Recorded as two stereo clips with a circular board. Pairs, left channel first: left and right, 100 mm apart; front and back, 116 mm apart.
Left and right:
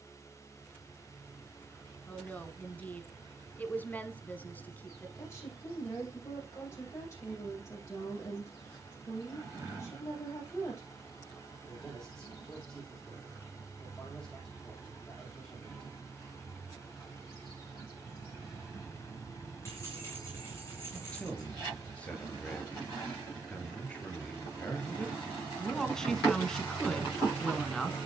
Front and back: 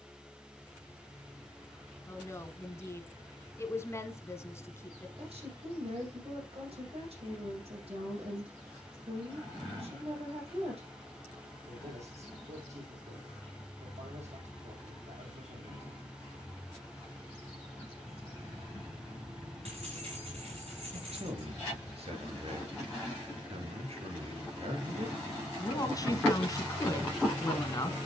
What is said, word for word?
Oh no, indeed. It was men's business to keep the Actually, you know, people have gone to that window and sat down and we should never have heard. Protagonists just keep the flow. The final starts to fall. The animation ends. So, said Andrea, can we turn the comparative? Well, she found she could, well enough.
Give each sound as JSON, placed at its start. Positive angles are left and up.
{"t": 2.1, "sound": "a woman speaking", "azimuth_deg": 35, "distance_m": 1.1}
{"t": 5.2, "sound": "a woman speaking", "azimuth_deg": 150, "distance_m": 7.0}
{"t": 11.7, "sound": "a man speaking", "azimuth_deg": 160, "distance_m": 5.5}
{"t": 18.0, "sound": "keys jangling", "azimuth_deg": 150, "distance_m": 9.5}
{"t": 20.9, "sound": "a man speaking", "azimuth_deg": 165, "distance_m": 2.5}
{"t": 25.6, "sound": "a woman speaking", "azimuth_deg": 10, "distance_m": 1.3}